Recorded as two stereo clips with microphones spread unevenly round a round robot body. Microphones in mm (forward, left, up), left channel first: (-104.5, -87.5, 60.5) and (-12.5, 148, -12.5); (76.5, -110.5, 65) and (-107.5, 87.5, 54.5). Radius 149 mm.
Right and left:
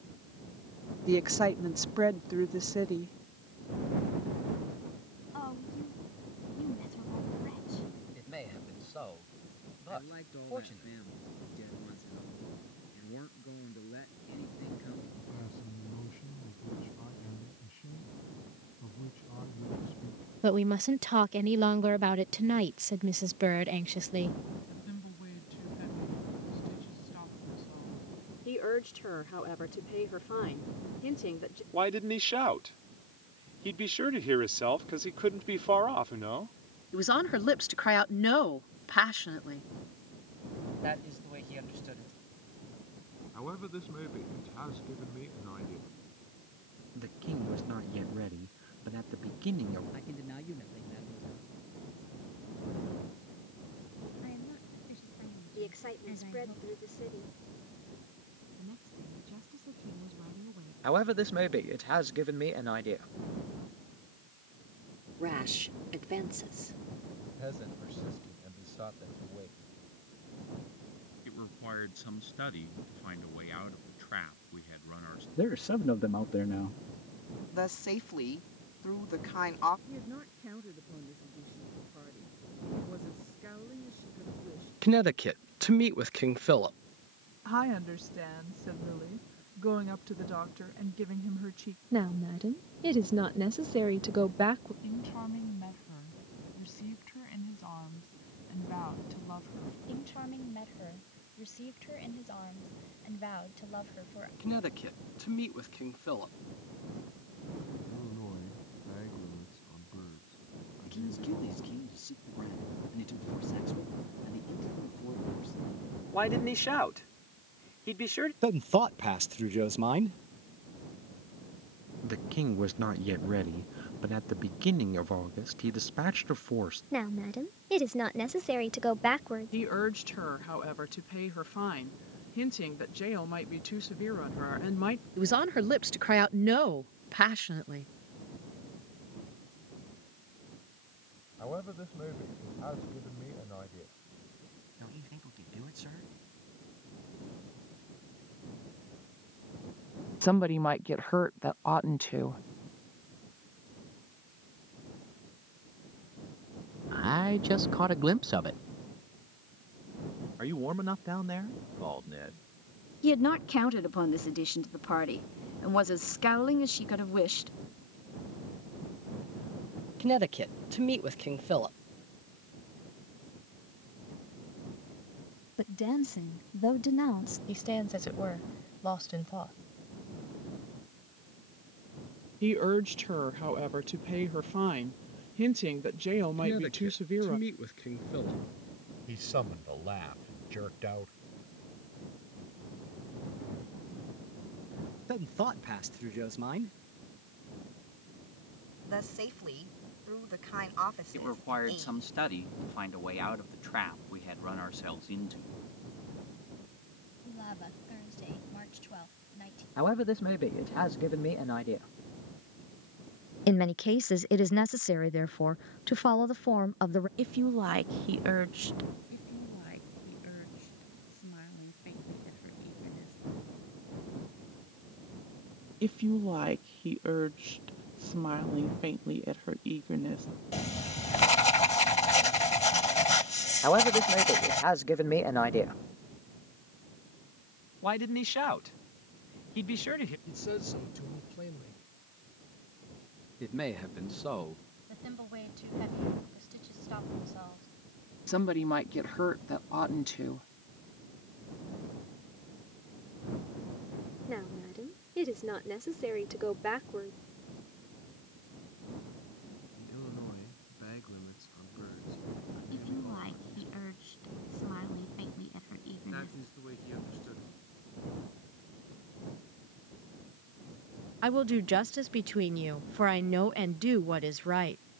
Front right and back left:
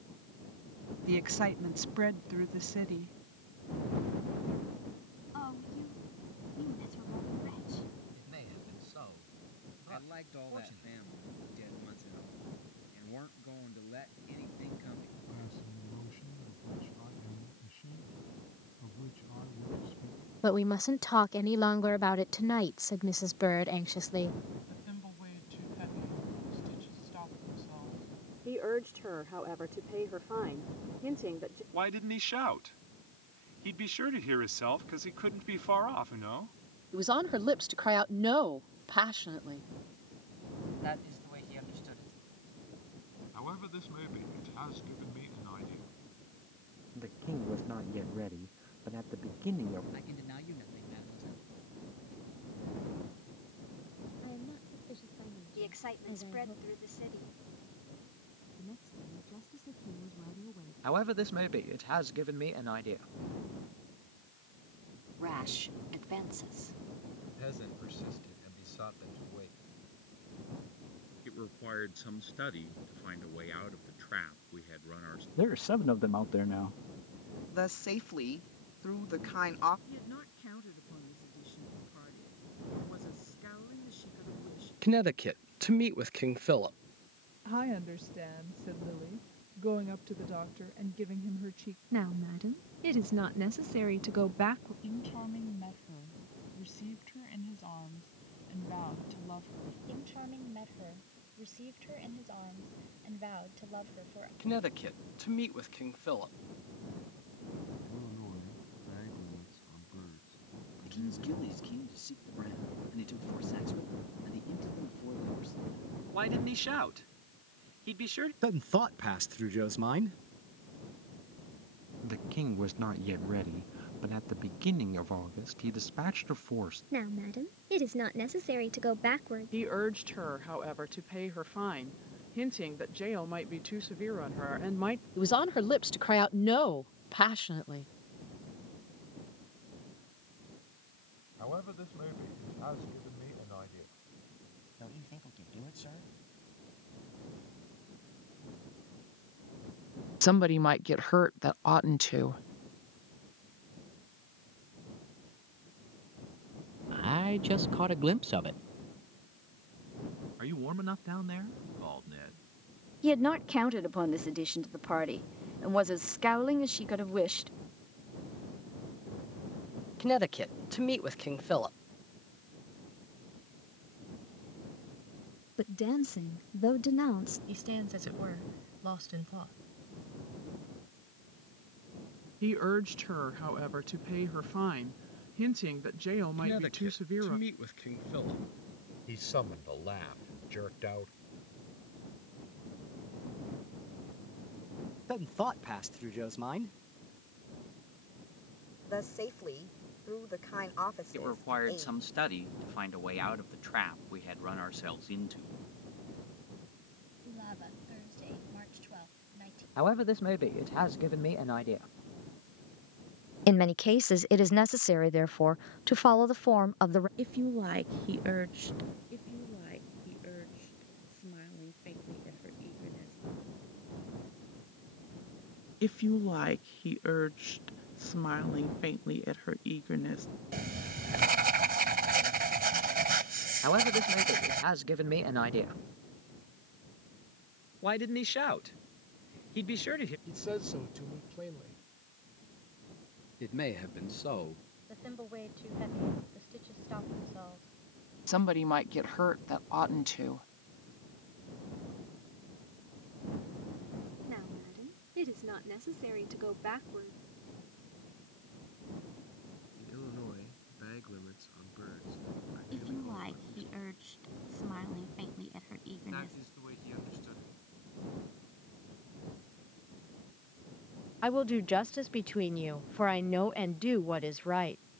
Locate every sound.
1.1 s a woman speaking: 145° left
5.3 s a woman speaking: 80° right
8.2 s a man speaking: 160° left
9.9 s a man speaking: 60° right
15.2 s a man speaking: 80° right
20.4 s a woman speaking: 30° left
24.7 s a woman speaking: 65° right
28.4 s a woman speaking: 145° right
31.7 s a man speaking: 135° left
36.9 s a woman speaking: 155° right
40.8 s a man speaking: 130° left
43.3 s a man speaking: 25° right
47.0 s a man speaking: 50° left
49.9 s a man speaking: 25° right
54.2 s a woman speaking: 120° right
55.5 s a woman speaking: 55° right
58.6 s a woman speaking: 30° left
60.8 s a man speaking: 100° left
65.2 s a woman speaking: 125° left
67.2 s a man speaking: 10° right
71.2 s a man speaking: 95° right
75.4 s a man speaking: 50° right
77.5 s a woman speaking: 80° right
79.9 s a woman speaking: 15° right
84.8 s a man speaking: 85° left
87.5 s a woman speaking: 75° left
91.9 s a woman speaking: 135° left
94.8 s a woman speaking: 115° right
99.9 s a woman speaking: 165° right
104.4 s a man speaking: 65° right
107.7 s a man speaking: 85° right
110.8 s a man speaking: 80° right
116.1 s a man speaking: 165° left
118.4 s a man speaking: 110° left
122.0 s a man speaking: 100° left
126.9 s a woman speaking: 135° left
129.5 s a woman speaking: 140° right
135.2 s a woman speaking: 25° left
141.4 s a man speaking: 30° right
144.8 s a man speaking: 25° left
150.2 s a woman speaking: 15° right
156.9 s a man speaking: 90° left
160.4 s a man speaking: 140° left
163.0 s a woman speaking: 140° right
170.0 s a man speaking: 45° left
175.6 s a woman speaking: 85° right
177.5 s a woman speaking: 175° left
182.4 s a woman speaking: 120° left
186.4 s a man speaking: 55° right
189.1 s a man speaking: 10° left
195.1 s a man speaking: 45° left
198.9 s a woman speaking: 35° left
201.1 s a man speaking: 70° right
207.2 s a woman speaking: 165° right
209.8 s a man speaking: 60° right
213.5 s a woman speaking: 60° right
217.2 s a woman speaking: 75° left
219.1 s a woman speaking: 110° right
225.8 s a woman speaking: straight ahead
230.5 s writing: 170° right
233.6 s a man speaking: 160° left
237.8 s a man speaking: 95° right
240.3 s a man speaking: 140° right
243.4 s a man speaking: straight ahead
244.9 s a woman speaking: 50° left
248.3 s a woman speaking: 55° right
254.3 s a woman speaking: 155° left
259.8 s a man speaking: 85° right
262.7 s a woman speaking: 140° right
266.1 s a man speaking: 60° right
271.2 s a woman speaking: 40° left